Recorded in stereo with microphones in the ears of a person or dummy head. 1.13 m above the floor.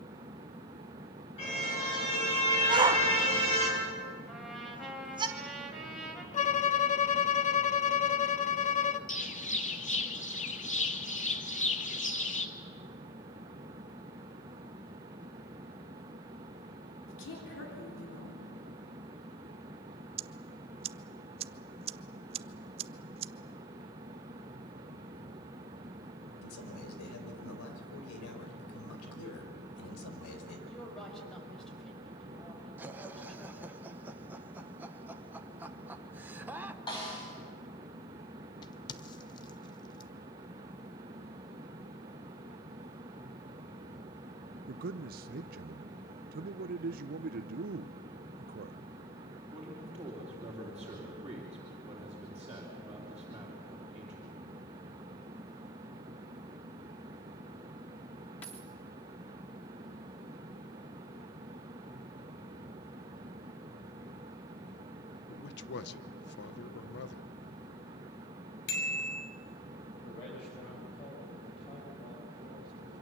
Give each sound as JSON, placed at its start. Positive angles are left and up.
{"t": 1.4, "sound": "a car horn", "side_deg": 35, "distance_m": 8.5}
{"t": 2.7, "sound": "a shout", "side_deg": -25, "distance_m": 1.3}
{"t": 4.3, "sound": "a trumpet", "side_deg": -5, "distance_m": 5.0}
{"t": 6.3, "sound": "a violin", "side_deg": 35, "distance_m": 0.5}
{"t": 9.1, "sound": "a bird", "side_deg": 35, "distance_m": 1.0}
{"t": 17.1, "sound": "a woman speaking", "side_deg": 65, "distance_m": 3.5}
{"t": 20.2, "sound": "ticking", "side_deg": -30, "distance_m": 0.6}
{"t": 26.4, "sound": "a man speaking", "side_deg": 80, "distance_m": 4.0}
{"t": 30.7, "sound": "a woman speaking", "side_deg": 0, "distance_m": 6.0}
{"t": 32.8, "sound": "laughter", "side_deg": -15, "distance_m": 0.9}
{"t": 36.9, "sound": "a snare drum", "side_deg": 25, "distance_m": 6.0}
{"t": 38.6, "sound": "a crack", "side_deg": 20, "distance_m": 1.1}
{"t": 44.7, "sound": "a man speaking", "side_deg": -50, "distance_m": 0.5}
{"t": 49.5, "sound": "a man speaking", "side_deg": -10, "distance_m": 4.0}
{"t": 58.4, "sound": "a dropped coin", "side_deg": 10, "distance_m": 0.6}
{"t": 65.3, "sound": "a man speaking", "side_deg": 50, "distance_m": 1.1}
{"t": 68.7, "sound": "a bicycle bell", "side_deg": 60, "distance_m": 5.5}
{"t": 70.0, "sound": "a man speaking", "side_deg": 30, "distance_m": 4.5}